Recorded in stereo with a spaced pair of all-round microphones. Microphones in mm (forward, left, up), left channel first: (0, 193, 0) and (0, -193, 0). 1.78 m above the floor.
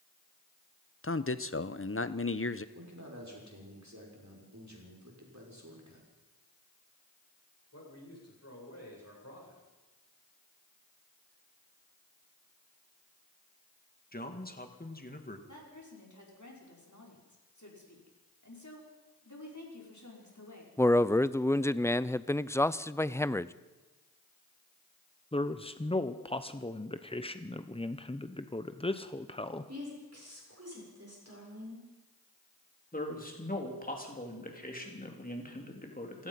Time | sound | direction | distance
1.0 | a man speaking | 35° left (ahead or behind) | 0.8 m
2.8 | a man speaking | 50° right (ahead or behind) | 6 m
7.7 | a man speaking | 45° left (ahead or behind) | 8.5 m
14.1 | a man speaking | 25° left (ahead or behind) | 2 m
15.5 | a woman speaking | 50° left (ahead or behind) | 5.5 m
20.8 | a man speaking | 5° left (ahead or behind) | 0.6 m
25.3 | a man speaking | 15° left (ahead or behind) | 0.8 m
29.7 | a woman speaking | 40° right (ahead or behind) | 7 m
32.9 | a man speaking | 25° left (ahead or behind) | 3.5 m